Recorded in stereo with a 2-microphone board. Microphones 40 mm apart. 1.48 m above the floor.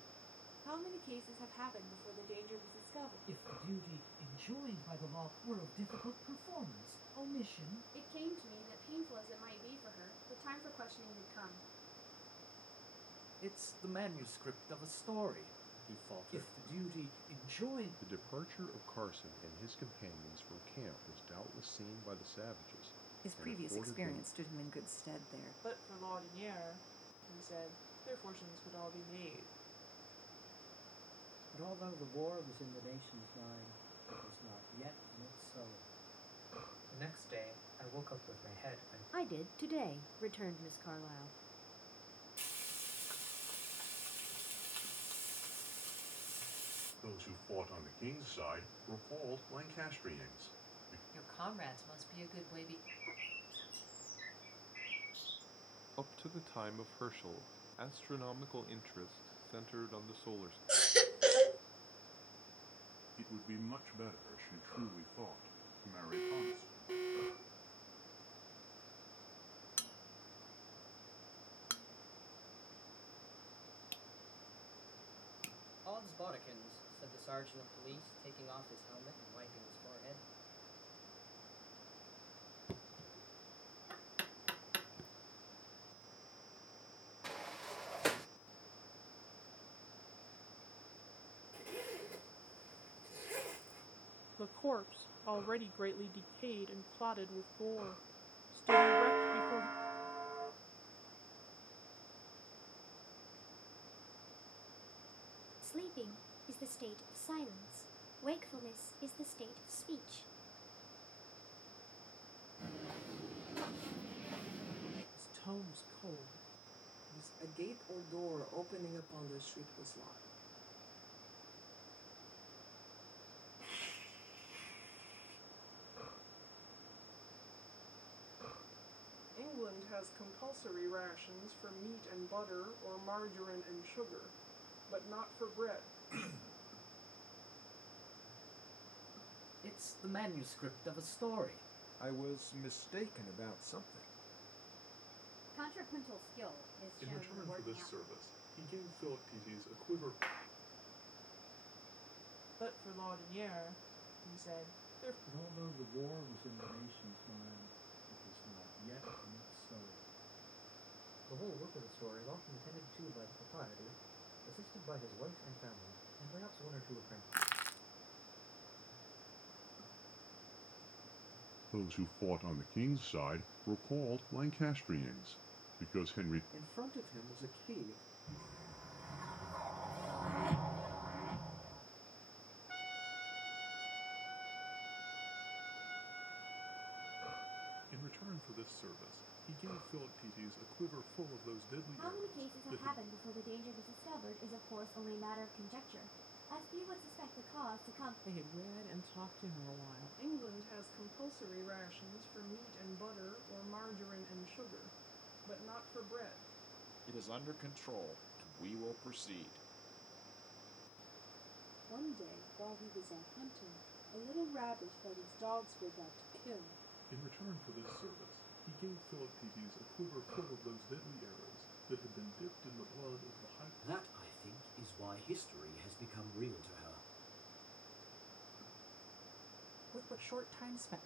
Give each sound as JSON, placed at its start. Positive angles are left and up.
{"t": 0.7, "sound": "a woman speaking", "side_deg": -75, "distance_m": 3.0}
{"t": 3.3, "sound": "a man speaking", "side_deg": -30, "distance_m": 2.5}
{"t": 7.9, "sound": "a woman speaking", "side_deg": -80, "distance_m": 3.5}
{"t": 13.4, "sound": "a man speaking", "side_deg": -65, "distance_m": 1.6}
{"t": 16.3, "sound": "a man speaking", "side_deg": -85, "distance_m": 2.5}
{"t": 18.0, "sound": "a man speaking", "side_deg": -25, "distance_m": 0.5}
{"t": 23.2, "sound": "a woman speaking", "side_deg": 60, "distance_m": 0.9}
{"t": 25.6, "sound": "a woman speaking", "side_deg": 20, "distance_m": 2.0}
{"t": 31.5, "sound": "a man speaking", "side_deg": -90, "distance_m": 2.5}
{"t": 36.9, "sound": "a man speaking", "side_deg": -75, "distance_m": 4.0}
{"t": 39.1, "sound": "a woman speaking", "side_deg": 40, "distance_m": 0.9}
{"t": 42.4, "sound": "frying", "side_deg": -65, "distance_m": 2.5}
{"t": 47.0, "sound": "a man speaking", "side_deg": -80, "distance_m": 4.0}
{"t": 51.1, "sound": "a woman speaking", "side_deg": 5, "distance_m": 3.0}
{"t": 52.9, "sound": "a bird", "side_deg": 50, "distance_m": 1.8}
{"t": 56.0, "sound": "a man speaking", "side_deg": -30, "distance_m": 0.5}
{"t": 60.7, "sound": "a baby crying", "side_deg": -20, "distance_m": 1.3}
{"t": 63.2, "sound": "a man speaking", "side_deg": -75, "distance_m": 1.4}
{"t": 66.1, "sound": "an alarm", "side_deg": -30, "distance_m": 2.5}
{"t": 69.8, "sound": "a bell", "side_deg": 65, "distance_m": 0.6}
{"t": 75.8, "sound": "a man speaking", "side_deg": -30, "distance_m": 2.0}
{"t": 82.7, "sound": "knocking", "side_deg": -45, "distance_m": 0.8}
{"t": 87.2, "sound": "a sliding door", "side_deg": 5, "distance_m": 0.6}
{"t": 91.5, "sound": "a zipper", "side_deg": -55, "distance_m": 3.5}
{"t": 94.4, "sound": "a woman speaking", "side_deg": 45, "distance_m": 0.5}
{"t": 98.7, "sound": "a bell", "side_deg": -70, "distance_m": 0.7}
{"t": 105.6, "sound": "a woman speaking", "side_deg": 15, "distance_m": 1.3}
{"t": 112.6, "sound": "footsteps", "side_deg": -35, "distance_m": 3.5}
{"t": 115.2, "sound": "a woman speaking", "side_deg": -65, "distance_m": 1.4}
{"t": 117.4, "sound": "a woman speaking", "side_deg": -55, "distance_m": 3.5}
{"t": 123.6, "sound": "laughter", "side_deg": -30, "distance_m": 2.5}
{"t": 129.4, "sound": "a woman speaking", "side_deg": -85, "distance_m": 3.0}
{"t": 136.1, "sound": "throat clearing", "side_deg": -85, "distance_m": 4.0}
{"t": 139.6, "sound": "a man speaking", "side_deg": -45, "distance_m": 1.7}
{"t": 142.0, "sound": "a man speaking", "side_deg": 75, "distance_m": 1.1}
{"t": 145.5, "sound": "a woman speaking", "side_deg": -40, "distance_m": 1.6}
{"t": 147.0, "sound": "a man speaking", "side_deg": -85, "distance_m": 3.5}
{"t": 150.2, "sound": "a clap", "side_deg": -25, "distance_m": 1.3}
{"t": 152.6, "sound": "a woman speaking", "side_deg": 15, "distance_m": 2.5}
{"t": 155.3, "sound": "a man speaking", "side_deg": -35, "distance_m": 3.5}
{"t": 161.3, "sound": "a man speaking", "side_deg": -20, "distance_m": 1.6}
{"t": 167.3, "sound": "crushing", "side_deg": 60, "distance_m": 0.7}
{"t": 171.7, "sound": "a man speaking", "side_deg": 10, "distance_m": 0.6}
{"t": 176.5, "sound": "a man speaking", "side_deg": -65, "distance_m": 3.0}
{"t": 178.3, "sound": "a whoosh", "side_deg": -35, "distance_m": 3.0}
{"t": 182.7, "sound": "a trumpet", "side_deg": 5, "distance_m": 1.9}
{"t": 187.9, "sound": "a man speaking", "side_deg": -55, "distance_m": 1.0}
{"t": 192.0, "sound": "a woman speaking", "side_deg": -80, "distance_m": 2.0}
{"t": 198.2, "sound": "a woman speaking", "side_deg": -50, "distance_m": 0.8}
{"t": 200.2, "sound": "a woman speaking", "side_deg": -5, "distance_m": 1.6}
{"t": 207.1, "sound": "a man speaking", "side_deg": -10, "distance_m": 0.8}
{"t": 211.9, "sound": "a woman speaking", "side_deg": -60, "distance_m": 3.5}
{"t": 217.1, "sound": "a man speaking", "side_deg": -60, "distance_m": 1.7}
{"t": 223.8, "sound": "a man speaking", "side_deg": -40, "distance_m": 3.5}
{"t": 229.9, "sound": "a woman speaking", "side_deg": -70, "distance_m": 1.4}